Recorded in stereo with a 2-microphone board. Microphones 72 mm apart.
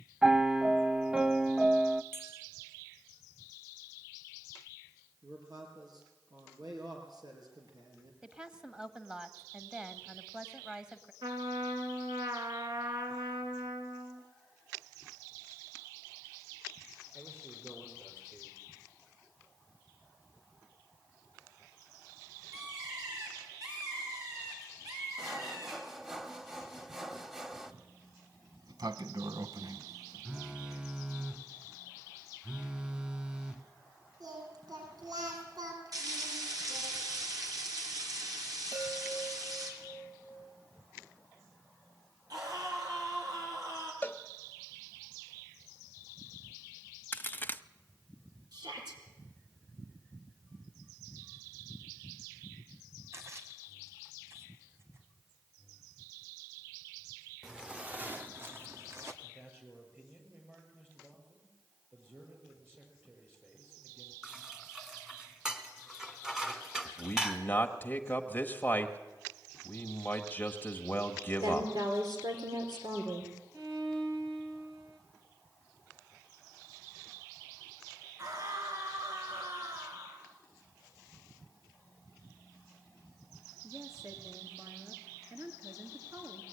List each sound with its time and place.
0.2 s a piano: 10° right (ahead or behind), 0.7 m
2.1 s a bell: 35° right (ahead or behind), 1.4 m
5.2 s a man speaking: 65° right (ahead or behind), 5 m
8.2 s a woman speaking: 10° right (ahead or behind), 1.7 m
11.2 s a trumpet: 75° right (ahead or behind), 3.5 m
17.1 s a man speaking: 35° right (ahead or behind), 6.5 m
22.5 s a bird: 55° right (ahead or behind), 7 m
25.2 s sawing: 10° right (ahead or behind), 1.4 m
28.6 s a sliding door: 60° right (ahead or behind), 0.8 m
30.2 s a phone buzzing: 15° right (ahead or behind), 1.0 m
34.2 s singing: 65° right (ahead or behind), 8.5 m
35.9 s frying: 55° right (ahead or behind), 4.5 m
38.7 s a chime: 75° right (ahead or behind), 6.5 m
42.3 s a scream: 55° right (ahead or behind), 8 m
44.0 s a cowbell: 25° left (ahead or behind), 0.9 m
47.1 s a crack: 25° left (ahead or behind), 0.6 m
48.5 s a shout: 70° right (ahead or behind), 7 m
53.1 s a splash: 40° right (ahead or behind), 2 m
57.4 s footsteps: 5° right (ahead or behind), 1.3 m; by 59.1 s 40° right (ahead or behind), 2.5 m
59.2 s a man speaking: 30° right (ahead or behind), 8 m
64.2 s dishes clattering: 10° right (ahead or behind), 1.9 m
66.8 s a man speaking: 20° left (ahead or behind), 1.6 m
71.4 s a woman speaking: 70° right (ahead or behind), 5 m
73.5 s a violin: 45° right (ahead or behind), 3.5 m
78.2 s a scream: 55° right (ahead or behind), 3.5 m
83.6 s a woman speaking: 50° right (ahead or behind), 5 m